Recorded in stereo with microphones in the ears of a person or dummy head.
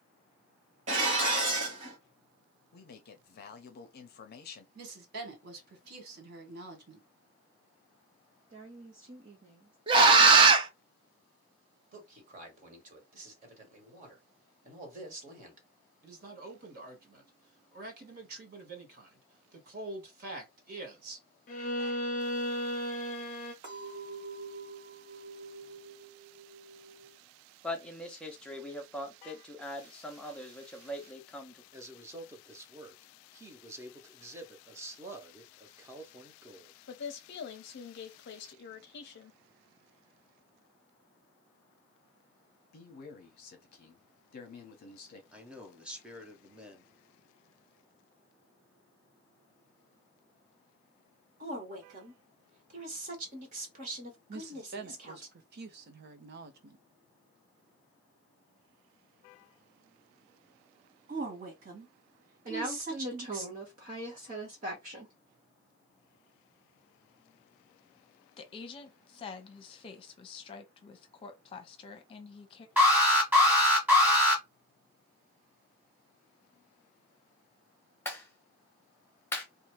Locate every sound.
0.9 s dishes clattering: 40° right (ahead or behind), 0.9 m
2.7 s a man speaking: 50° left (ahead or behind), 0.7 m
4.8 s a woman speaking: 60° right (ahead or behind), 1.5 m
8.5 s a woman speaking: 45° right (ahead or behind), 0.7 m
9.9 s a scream: 25° right (ahead or behind), 0.7 m
11.9 s a man speaking: 45° right (ahead or behind), 1.4 m
16.0 s a man speaking: 55° right (ahead or behind), 1.5 m
21.5 s a violin: 40° left (ahead or behind), 0.7 m
23.6 s a clink: 40° right (ahead or behind), 1.2 m
27.6 s a man speaking: centre (ahead or behind), 0.7 m
31.7 s a man speaking: 10° right (ahead or behind), 0.9 m
36.9 s a woman speaking: 55° left (ahead or behind), 0.7 m
42.7 s a man speaking: 50° left (ahead or behind), 0.8 m
45.3 s a man speaking: 5° right (ahead or behind), 0.9 m
51.4 s a woman speaking: 45° right (ahead or behind), 1.2 m
54.3 s a woman speaking: 60° right (ahead or behind), 0.5 m
61.1 s a woman speaking: 50° right (ahead or behind), 1.7 m
62.5 s a woman speaking: 50° right (ahead or behind), 1.0 m
68.4 s a woman speaking: 35° left (ahead or behind), 0.8 m
72.8 s an alarm: 15° right (ahead or behind), 1.3 m
78.0 s a clap: 10° left (ahead or behind), 1.1 m